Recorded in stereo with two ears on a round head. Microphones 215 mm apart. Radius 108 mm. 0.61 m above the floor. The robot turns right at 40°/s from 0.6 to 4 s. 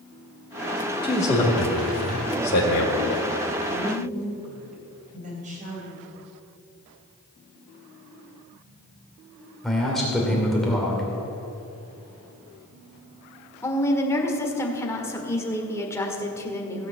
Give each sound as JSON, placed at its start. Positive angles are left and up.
{"t": 1.0, "sound": "a man speaking", "azimuth_deg": -10, "distance_m": 1.8}
{"t": 3.7, "sound": "a woman speaking", "side_deg": -45, "distance_m": 3.5}
{"t": 9.6, "sound": "a man speaking", "side_deg": 0, "distance_m": 2.5}
{"t": 13.6, "sound": "a woman speaking", "side_deg": 10, "distance_m": 1.7}